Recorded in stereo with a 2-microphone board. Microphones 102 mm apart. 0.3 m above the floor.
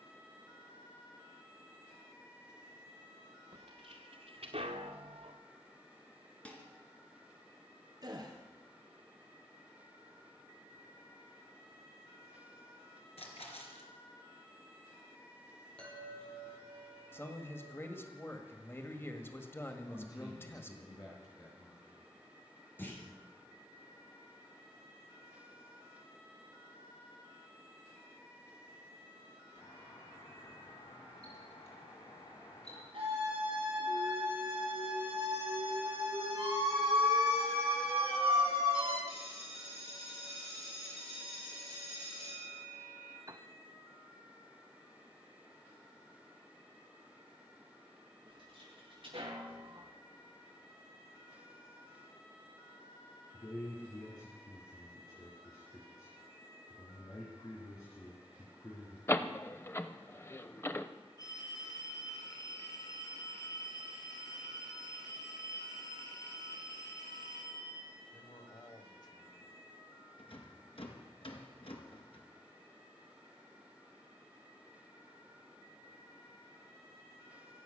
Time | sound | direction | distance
3.5 | footsteps | 70° right (ahead or behind) | 1.4 m
6.5 | dishes clattering | 10° left (ahead or behind) | 3 m
8.0 | a gasp | 40° right (ahead or behind) | 3 m
13.2 | a splash | 80° left | 3 m
15.8 | a chime | 10° left (ahead or behind) | 5.5 m
17.1 | a man speaking | 25° left (ahead or behind) | 1.7 m
19.9 | a man speaking | 40° left (ahead or behind) | 6 m
22.8 | a clunk | 20° left (ahead or behind) | 5.5 m
29.6 | a doorbell | 80° left | 5.5 m
32.9 | a scream | 65° right (ahead or behind) | 3.5 m
39.1 | a bell | 30° right (ahead or behind) | 5 m
43.3 | a piano | 35° right (ahead or behind) | 0.8 m
48.3 | footsteps | 50° right (ahead or behind) | 9 m
53.3 | a man speaking | 40° left (ahead or behind) | 3.5 m
59.1 | a door slam | 25° left (ahead or behind) | 0.8 m
61.2 | a phone ringing | 35° left (ahead or behind) | 4 m
68.1 | a man speaking | 45° left (ahead or behind) | 1.6 m
70.2 | a rattle | 65° left (ahead or behind) | 2 m